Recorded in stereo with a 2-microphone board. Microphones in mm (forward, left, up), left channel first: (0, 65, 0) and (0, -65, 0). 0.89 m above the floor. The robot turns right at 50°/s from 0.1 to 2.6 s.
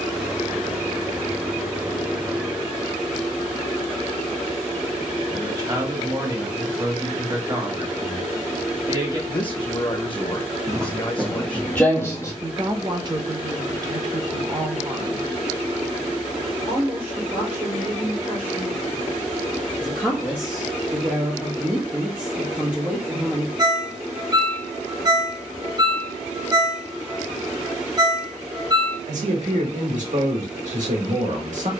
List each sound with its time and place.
5.3 s a man speaking: 30° right (ahead or behind), 1.4 m
9.3 s a man speaking: 35° left (ahead or behind), 0.7 m
10.7 s footsteps: 25° right (ahead or behind), 1.2 m; by 12.3 s 25° left (ahead or behind), 1.9 m
12.4 s a woman speaking: 30° right (ahead or behind), 0.7 m
16.7 s a woman speaking: 65° right (ahead or behind), 2.5 m
19.8 s a woman speaking: 10° right (ahead or behind), 0.9 m
23.6 s a ringtone: 30° right (ahead or behind), 0.9 m
29.1 s a man speaking: 65° right (ahead or behind), 1.3 m